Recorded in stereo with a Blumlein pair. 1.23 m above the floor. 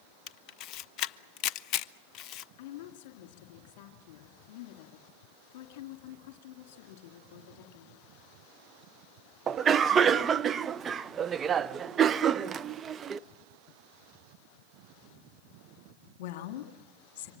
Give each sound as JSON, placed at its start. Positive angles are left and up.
{"t": 0.3, "sound": "a camera shutter", "azimuth_deg": 35, "distance_m": 0.5}
{"t": 2.6, "sound": "a woman speaking", "azimuth_deg": 45, "distance_m": 2.5}
{"t": 9.5, "sound": "a cough", "azimuth_deg": -20, "distance_m": 0.6}
{"t": 16.2, "sound": "a woman speaking", "azimuth_deg": 45, "distance_m": 2.0}